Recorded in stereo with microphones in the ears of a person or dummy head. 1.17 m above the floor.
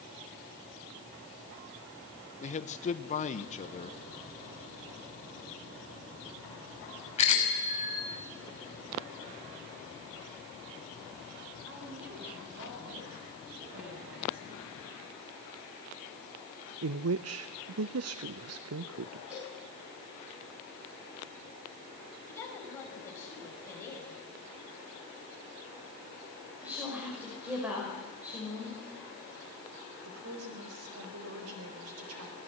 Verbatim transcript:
They had stood by each other. In which the history is concluded. She'll have to give up, Joan. Propose these some of the originators to try.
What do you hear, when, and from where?
2.4 s a man speaking: 35° left (ahead or behind), 0.9 m
7.2 s a bicycle bell: 35° left (ahead or behind), 5.5 m
11.7 s a woman speaking: 55° right (ahead or behind), 7 m
16.8 s a woman speaking: 75° right (ahead or behind), 0.6 m
19.3 s a cowbell: 5° right (ahead or behind), 10 m
22.3 s a woman speaking: 15° left (ahead or behind), 6 m
26.6 s a woman speaking: 5° right (ahead or behind), 4.5 m
30.0 s a woman speaking: 85° right, 4 m